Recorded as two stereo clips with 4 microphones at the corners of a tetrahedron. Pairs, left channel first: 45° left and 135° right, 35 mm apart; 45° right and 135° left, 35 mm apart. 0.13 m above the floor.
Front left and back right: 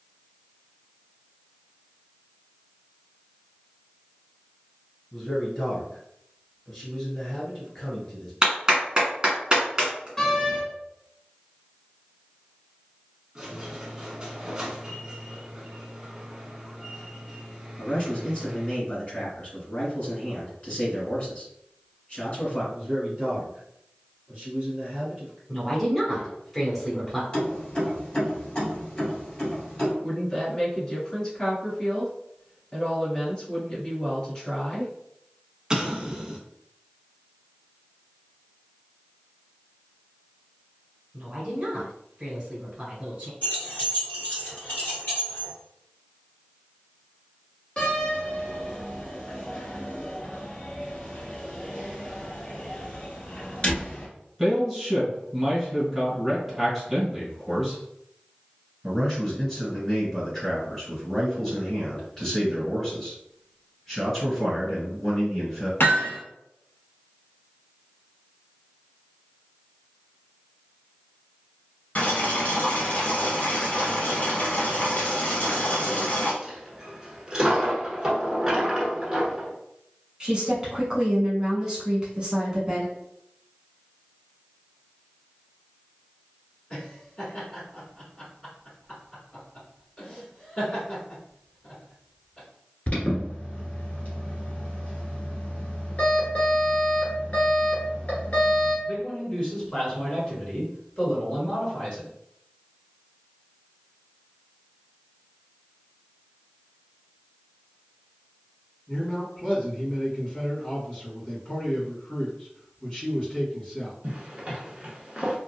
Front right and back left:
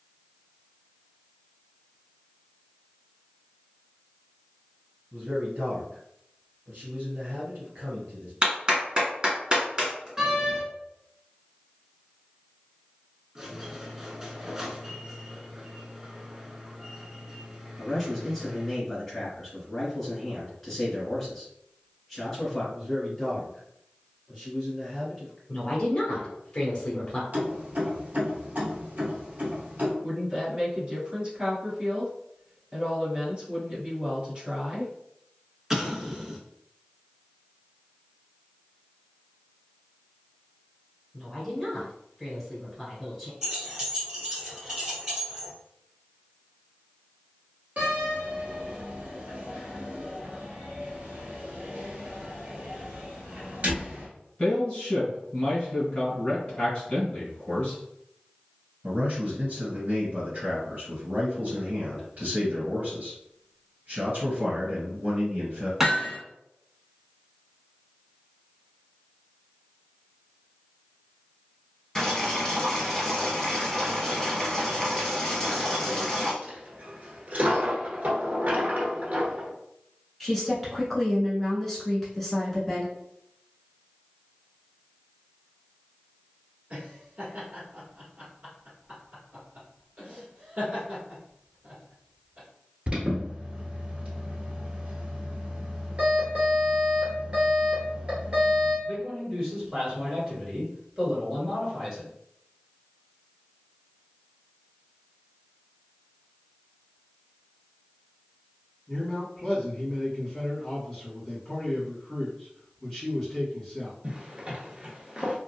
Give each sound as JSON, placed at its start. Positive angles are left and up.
{"t": 5.1, "sound": "a man speaking", "azimuth_deg": 120, "distance_m": 1.7}
{"t": 8.4, "sound": "a clap", "azimuth_deg": 175, "distance_m": 1.6}
{"t": 10.2, "sound": "a door slam", "azimuth_deg": 85, "distance_m": 0.7}
{"t": 13.3, "sound": "a squeak", "azimuth_deg": -170, "distance_m": 0.7}
{"t": 17.8, "sound": "a man speaking", "azimuth_deg": 35, "distance_m": 1.7}
{"t": 22.7, "sound": "a man speaking", "azimuth_deg": -90, "distance_m": 1.8}
{"t": 25.5, "sound": "a woman speaking", "azimuth_deg": -50, "distance_m": 1.3}
{"t": 27.3, "sound": "keys jangling", "azimuth_deg": 105, "distance_m": 1.5}
{"t": 30.0, "sound": "a woman speaking", "azimuth_deg": 95, "distance_m": 1.9}
{"t": 35.7, "sound": "an explosion", "azimuth_deg": -170, "distance_m": 0.6}
{"t": 41.1, "sound": "a woman speaking", "azimuth_deg": -125, "distance_m": 1.7}
{"t": 43.4, "sound": "keys jangling", "azimuth_deg": 70, "distance_m": 1.7}
{"t": 47.8, "sound": "a door slam", "azimuth_deg": 100, "distance_m": 1.2}
{"t": 54.4, "sound": "a man speaking", "azimuth_deg": -40, "distance_m": 1.8}
{"t": 58.8, "sound": "a man speaking", "azimuth_deg": 125, "distance_m": 2.0}
{"t": 65.8, "sound": "hammering", "azimuth_deg": 55, "distance_m": 1.6}
{"t": 72.0, "sound": "boiling", "azimuth_deg": 30, "distance_m": 1.2}
{"t": 76.4, "sound": "a dropped coin", "azimuth_deg": 160, "distance_m": 0.9}
{"t": 80.2, "sound": "a woman speaking", "azimuth_deg": -105, "distance_m": 1.1}
{"t": 86.7, "sound": "laughter", "azimuth_deg": 120, "distance_m": 1.5}
{"t": 92.9, "sound": "an alarm", "azimuth_deg": 85, "distance_m": 1.3}
{"t": 98.8, "sound": "a man speaking", "azimuth_deg": 70, "distance_m": 2.0}
{"t": 108.9, "sound": "a man speaking", "azimuth_deg": 40, "distance_m": 1.7}
{"t": 114.0, "sound": "a zipper", "azimuth_deg": 180, "distance_m": 0.9}